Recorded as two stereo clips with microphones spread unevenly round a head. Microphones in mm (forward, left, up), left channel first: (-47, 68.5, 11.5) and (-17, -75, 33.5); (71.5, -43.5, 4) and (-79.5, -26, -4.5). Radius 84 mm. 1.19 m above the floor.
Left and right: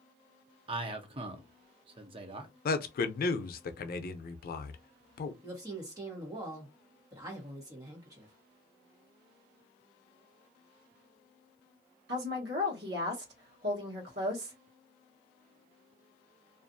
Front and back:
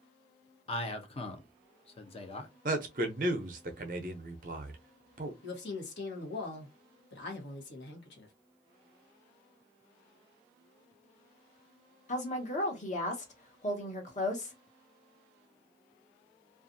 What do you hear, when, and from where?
0.7 s a man speaking: 30° right, 0.6 m
2.6 s a man speaking: 125° left, 0.5 m
5.4 s a woman speaking: 5° right, 1.0 m
12.1 s a woman speaking: 50° right, 1.1 m